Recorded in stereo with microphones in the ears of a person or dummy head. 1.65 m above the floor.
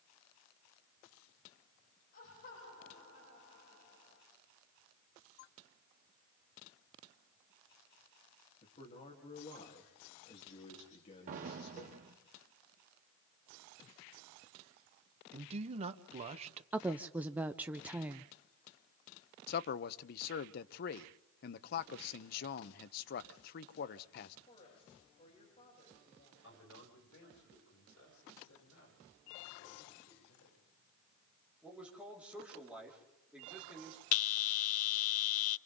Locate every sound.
2.1 s laughter: 45° left (ahead or behind), 7.5 m
8.6 s a man speaking: 35° left (ahead or behind), 3.5 m
11.3 s an explosion: 40° right (ahead or behind), 1.2 m
15.3 s a man speaking: 40° right (ahead or behind), 1.3 m
16.7 s a woman speaking: 15° right (ahead or behind), 0.5 m
19.5 s a man speaking: 55° left (ahead or behind), 0.8 m
24.5 s a woman speaking: 30° left (ahead or behind), 8 m
26.4 s a man speaking: 75° left (ahead or behind), 7 m
31.6 s a man speaking: 10° right (ahead or behind), 5 m
34.1 s a bell: 40° left (ahead or behind), 0.6 m